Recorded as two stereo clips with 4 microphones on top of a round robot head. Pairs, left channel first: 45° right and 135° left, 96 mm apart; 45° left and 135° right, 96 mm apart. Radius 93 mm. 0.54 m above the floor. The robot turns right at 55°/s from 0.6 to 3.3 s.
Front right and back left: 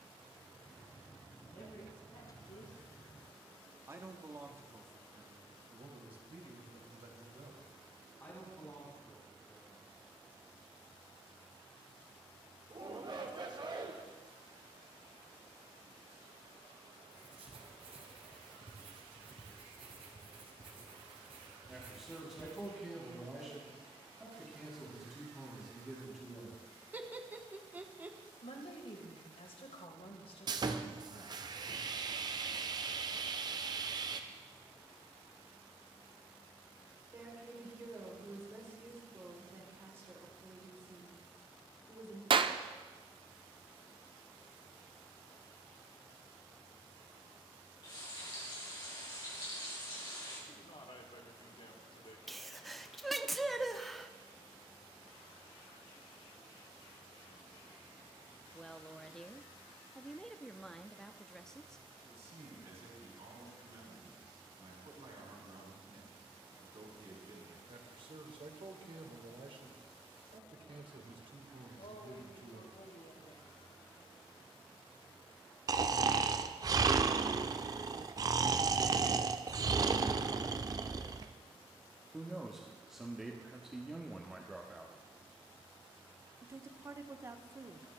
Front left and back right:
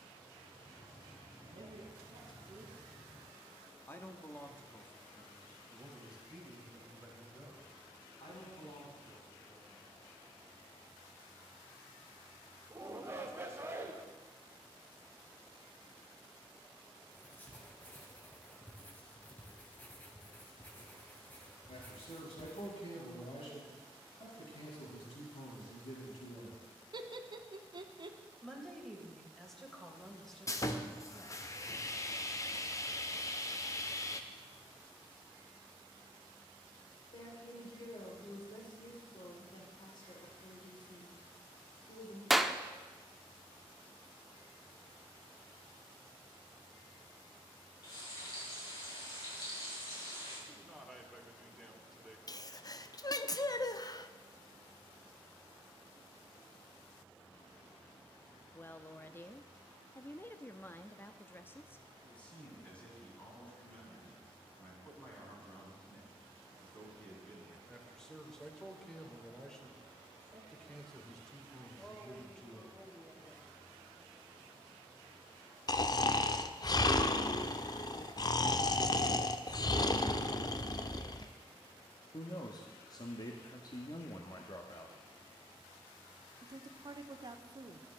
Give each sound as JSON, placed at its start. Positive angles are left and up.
{"t": 1.4, "sound": "a woman speaking", "azimuth_deg": -120, "distance_m": 7.5}
{"t": 3.9, "sound": "a man speaking", "azimuth_deg": 95, "distance_m": 1.5}
{"t": 5.7, "sound": "a man speaking", "azimuth_deg": 145, "distance_m": 2.5}
{"t": 8.2, "sound": "a man speaking", "azimuth_deg": 25, "distance_m": 5.5}
{"t": 12.7, "sound": "a shout", "azimuth_deg": 165, "distance_m": 2.0}
{"t": 17.1, "sound": "writing", "azimuth_deg": 115, "distance_m": 2.5}
{"t": 21.7, "sound": "a man speaking", "azimuth_deg": 50, "distance_m": 6.0}
{"t": 26.9, "sound": "laughter", "azimuth_deg": -155, "distance_m": 1.0}
{"t": 28.4, "sound": "a woman speaking", "azimuth_deg": -45, "distance_m": 2.5}
{"t": 30.5, "sound": "sawing", "azimuth_deg": 95, "distance_m": 1.0}
{"t": 37.1, "sound": "a woman speaking", "azimuth_deg": 75, "distance_m": 3.0}
{"t": 42.3, "sound": "a clap", "azimuth_deg": 135, "distance_m": 0.8}
{"t": 47.8, "sound": "frying", "azimuth_deg": 0, "distance_m": 7.5}
{"t": 50.5, "sound": "a man speaking", "azimuth_deg": -45, "distance_m": 2.0}
{"t": 52.3, "sound": "a sneeze", "azimuth_deg": 45, "distance_m": 0.9}
{"t": 58.5, "sound": "a woman speaking", "azimuth_deg": 30, "distance_m": 0.7}
{"t": 62.0, "sound": "a man speaking", "azimuth_deg": 120, "distance_m": 5.0}
{"t": 67.7, "sound": "a man speaking", "azimuth_deg": 125, "distance_m": 2.5}
{"t": 71.8, "sound": "a man speaking", "azimuth_deg": -35, "distance_m": 2.5}
{"t": 75.7, "sound": "snoring", "azimuth_deg": 90, "distance_m": 0.7}
{"t": 82.1, "sound": "a man speaking", "azimuth_deg": 50, "distance_m": 1.1}
{"t": 86.4, "sound": "a woman speaking", "azimuth_deg": -170, "distance_m": 1.2}